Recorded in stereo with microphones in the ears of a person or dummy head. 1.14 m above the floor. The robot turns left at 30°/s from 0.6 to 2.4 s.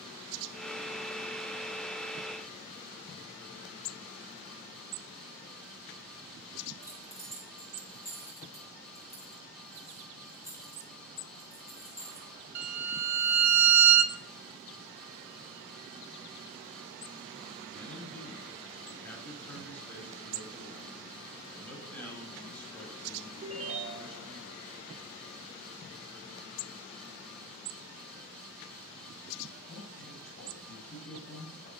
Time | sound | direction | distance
6.8 | keys jangling | 10° left (ahead or behind) | 1.8 m
12.6 | a violin | 85° right | 0.7 m
17.7 | a man speaking | 15° left (ahead or behind) | 4 m
23.4 | a ringtone | 35° right (ahead or behind) | 1.7 m
29.7 | a man speaking | 50° left (ahead or behind) | 4.5 m